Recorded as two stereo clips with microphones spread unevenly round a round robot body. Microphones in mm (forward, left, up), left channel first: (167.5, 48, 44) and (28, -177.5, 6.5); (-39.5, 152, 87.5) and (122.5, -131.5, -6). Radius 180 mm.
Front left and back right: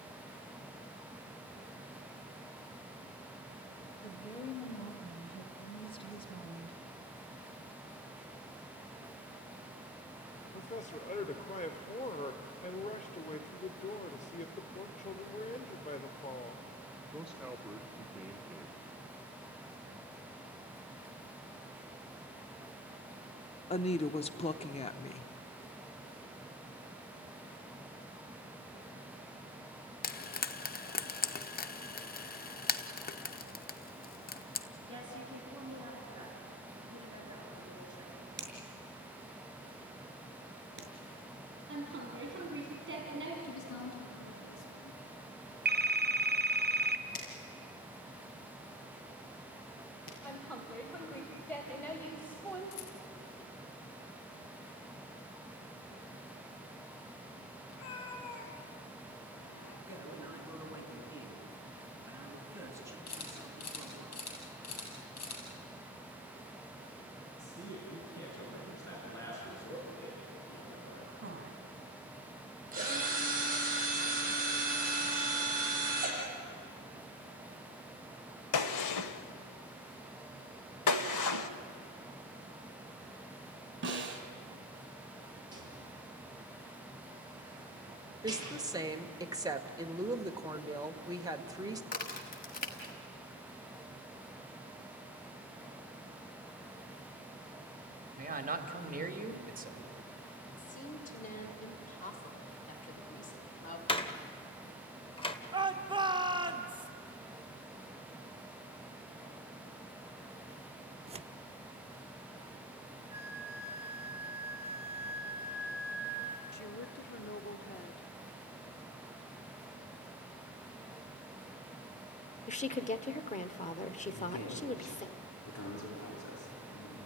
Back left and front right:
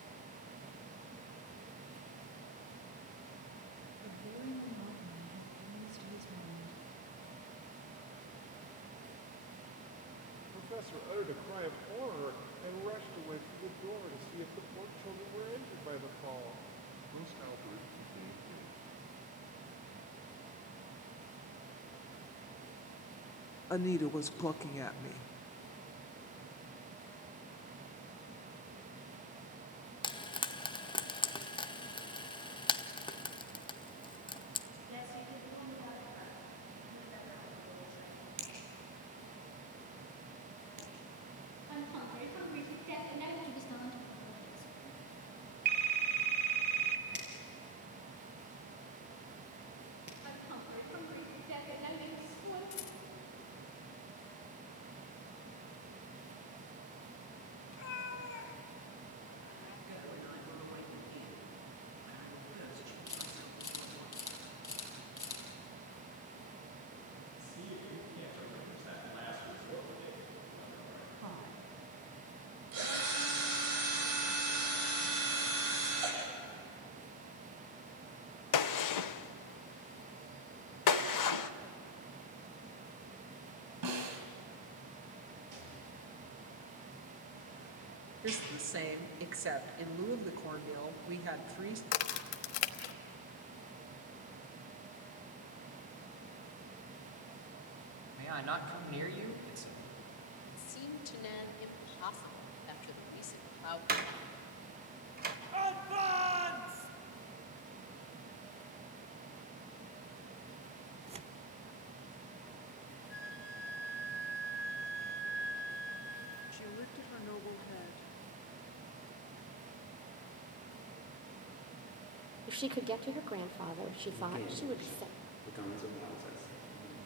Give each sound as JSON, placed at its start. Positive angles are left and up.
{"t": 4.0, "sound": "a woman speaking", "azimuth_deg": -15, "distance_m": 2.5}
{"t": 10.4, "sound": "a man speaking", "azimuth_deg": -5, "distance_m": 1.4}
{"t": 17.1, "sound": "a man speaking", "azimuth_deg": -40, "distance_m": 1.5}
{"t": 23.7, "sound": "a woman speaking", "azimuth_deg": 10, "distance_m": 0.7}
{"t": 30.0, "sound": "frying", "azimuth_deg": 30, "distance_m": 1.0}
{"t": 34.9, "sound": "a woman speaking", "azimuth_deg": -50, "distance_m": 7.5}
{"t": 38.4, "sound": "a finger snap", "azimuth_deg": -75, "distance_m": 5.5}
{"t": 41.7, "sound": "a woman speaking", "azimuth_deg": -80, "distance_m": 5.0}
{"t": 43.4, "sound": "a woman speaking", "azimuth_deg": 40, "distance_m": 6.0}
{"t": 45.6, "sound": "a phone ringing", "azimuth_deg": -70, "distance_m": 1.4}
{"t": 47.1, "sound": "a finger snap", "azimuth_deg": 25, "distance_m": 6.5}
{"t": 50.2, "sound": "a woman speaking", "azimuth_deg": -30, "distance_m": 3.0}
{"t": 52.7, "sound": "a rattle", "azimuth_deg": 100, "distance_m": 2.5}
{"t": 57.7, "sound": "a cat meowing", "azimuth_deg": 65, "distance_m": 2.5}
{"t": 59.9, "sound": "a man speaking", "azimuth_deg": -45, "distance_m": 6.0}
{"t": 63.1, "sound": "a camera shutter", "azimuth_deg": 40, "distance_m": 7.5}
{"t": 67.4, "sound": "a man speaking", "azimuth_deg": -20, "distance_m": 6.0}
{"t": 71.2, "sound": "a woman speaking", "azimuth_deg": -80, "distance_m": 3.5}
{"t": 72.7, "sound": "a drill", "azimuth_deg": -65, "distance_m": 9.0}
{"t": 78.5, "sound": "a gunshot", "azimuth_deg": 85, "distance_m": 0.7}
{"t": 83.8, "sound": "a snare drum", "azimuth_deg": -80, "distance_m": 3.5}
{"t": 85.5, "sound": "a rattle", "azimuth_deg": -50, "distance_m": 7.5}
{"t": 88.2, "sound": "a woman speaking", "azimuth_deg": -55, "distance_m": 1.9}
{"t": 91.9, "sound": "a crack", "azimuth_deg": 125, "distance_m": 1.2}
{"t": 98.2, "sound": "a man speaking", "azimuth_deg": -75, "distance_m": 2.5}
{"t": 100.5, "sound": "a woman speaking", "azimuth_deg": 125, "distance_m": 1.6}
{"t": 103.9, "sound": "a door slam", "azimuth_deg": -15, "distance_m": 1.7}
{"t": 105.5, "sound": "a shout", "azimuth_deg": -75, "distance_m": 1.3}
{"t": 111.1, "sound": "tearing paper", "azimuth_deg": -85, "distance_m": 0.7}
{"t": 113.1, "sound": "a flute", "azimuth_deg": -175, "distance_m": 1.0}
{"t": 116.5, "sound": "a woman speaking", "azimuth_deg": 80, "distance_m": 0.9}
{"t": 122.5, "sound": "a woman speaking", "azimuth_deg": -5, "distance_m": 1.4}
{"t": 124.1, "sound": "a man speaking", "azimuth_deg": 35, "distance_m": 7.5}